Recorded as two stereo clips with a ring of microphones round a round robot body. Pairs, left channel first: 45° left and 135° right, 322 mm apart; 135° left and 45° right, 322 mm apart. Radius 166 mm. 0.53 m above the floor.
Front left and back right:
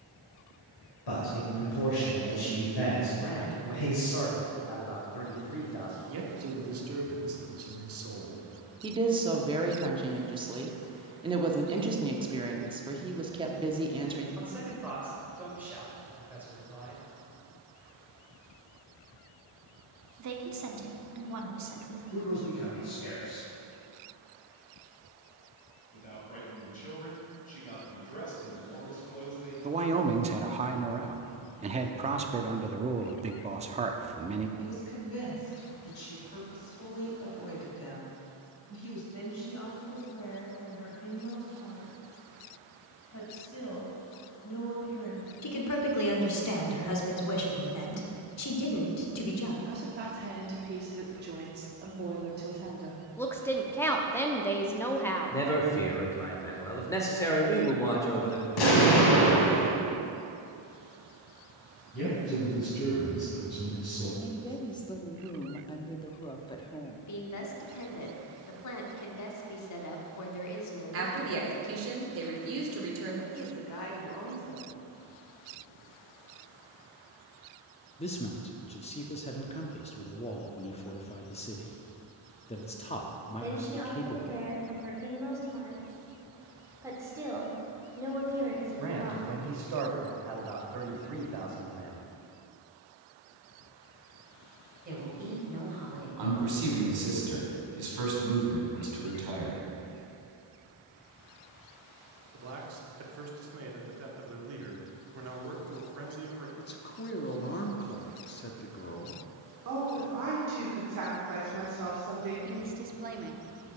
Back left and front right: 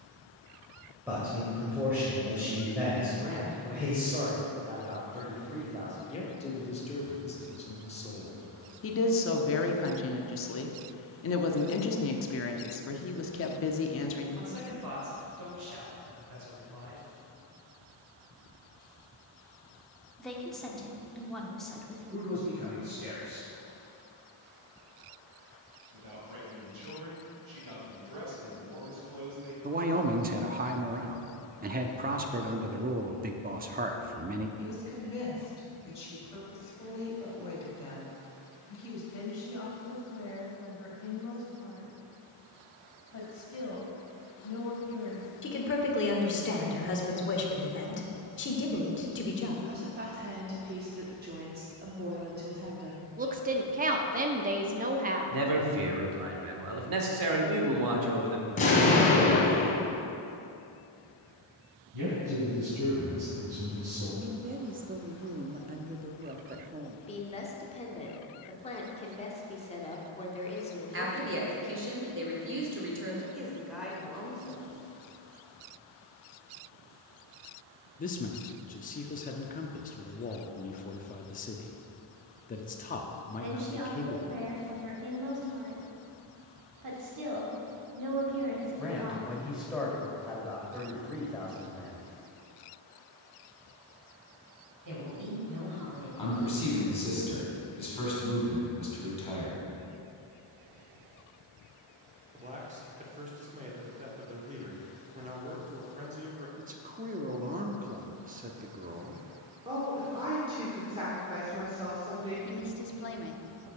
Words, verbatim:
But in proportion that you vent, Right, right. his sorrow. At about thirty-three thousand years, it would disturb his eternal soul. He did so very conscientiously, and it was an interesting experience, for he was kept busy answering. On second thoughts, don't shout, the professor replied. They consented, and one was sent with him. Food was becoming scarce. Without frightening the children, she got them dressed in the forest clothes they The Wyomings had a high morale and had prospered under the rule of Big Boss Hart for many. He was convinced that she purposefully avoided them. He was Then she often declared from her inmost heart, but still no appearance. She could perfectly understand her husband's wish for the vent. She didn't, to be just. Cut a fat hen to pieces at the joints and boil it till tender. Looks didn't count them days nohow. Never fear, replied Manuel. If necessary, we will watch over them. Yet it would disturb his eternal soul. And very steady room under the roof at home. Being thus dependent, the plant can best be set up when there is no. After the execution, they refused to return the. He is the guide of your own soul. This mountain Josephus had encompassed with a wall when he fortified the city, that its top might then not be capable. Prayer from her inmost heart, but still no appearance. Grant, when he started, had about thirty-three thousand men. There will be no holiday. On perceiving his sister, his first movement was to retire. The blacks, at first dismayed at the death of their leader, were now worked to a frenzy of rage. It's a queer alarm clock, said the girl. Oh, if I too could sacrifice myself someday. He missed his playmate.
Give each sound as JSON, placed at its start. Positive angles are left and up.
{"t": 1.1, "sound": "a man speaking", "azimuth_deg": 40, "distance_m": 2.0}
{"t": 3.2, "sound": "a man speaking", "azimuth_deg": 25, "distance_m": 2.0}
{"t": 6.1, "sound": "a man speaking", "azimuth_deg": -160, "distance_m": 1.5}
{"t": 8.8, "sound": "a woman speaking", "azimuth_deg": 155, "distance_m": 0.9}
{"t": 14.4, "sound": "a man speaking", "azimuth_deg": -50, "distance_m": 2.5}
{"t": 20.2, "sound": "a woman speaking", "azimuth_deg": -135, "distance_m": 1.1}
{"t": 22.1, "sound": "a man speaking", "azimuth_deg": 15, "distance_m": 2.0}
{"t": 25.9, "sound": "a man speaking", "azimuth_deg": -20, "distance_m": 3.0}
{"t": 29.6, "sound": "a man speaking", "azimuth_deg": -80, "distance_m": 0.7}
{"t": 34.6, "sound": "a woman speaking", "azimuth_deg": 55, "distance_m": 3.0}
{"t": 39.1, "sound": "a woman speaking", "azimuth_deg": 90, "distance_m": 2.5}
{"t": 45.4, "sound": "a woman speaking", "azimuth_deg": 80, "distance_m": 1.4}
{"t": 49.6, "sound": "a woman speaking", "azimuth_deg": -90, "distance_m": 0.9}
{"t": 53.2, "sound": "a woman speaking", "azimuth_deg": -30, "distance_m": 0.7}
{"t": 55.3, "sound": "a man speaking", "azimuth_deg": -35, "distance_m": 1.3}
{"t": 58.5, "sound": "an explosion", "azimuth_deg": 65, "distance_m": 1.7}
{"t": 61.9, "sound": "a man speaking", "azimuth_deg": -20, "distance_m": 3.5}
{"t": 64.2, "sound": "a woman speaking", "azimuth_deg": -15, "distance_m": 0.7}
{"t": 67.1, "sound": "a woman speaking", "azimuth_deg": 65, "distance_m": 1.1}
{"t": 70.9, "sound": "a woman speaking", "azimuth_deg": -95, "distance_m": 1.9}
{"t": 73.3, "sound": "a woman speaking", "azimuth_deg": 45, "distance_m": 1.8}
{"t": 78.0, "sound": "a man speaking", "azimuth_deg": 95, "distance_m": 0.7}
{"t": 83.4, "sound": "a woman speaking", "azimuth_deg": -55, "distance_m": 1.8}
{"t": 88.8, "sound": "a man speaking", "azimuth_deg": -135, "distance_m": 2.5}
{"t": 94.8, "sound": "a woman speaking", "azimuth_deg": -70, "distance_m": 3.0}
{"t": 96.2, "sound": "a man speaking", "azimuth_deg": -145, "distance_m": 2.5}
{"t": 102.3, "sound": "a man speaking", "azimuth_deg": -105, "distance_m": 1.6}
{"t": 106.6, "sound": "a man speaking", "azimuth_deg": 5, "distance_m": 0.8}
{"t": 109.7, "sound": "a woman speaking", "azimuth_deg": -120, "distance_m": 1.7}
{"t": 112.5, "sound": "a woman speaking", "azimuth_deg": 175, "distance_m": 0.9}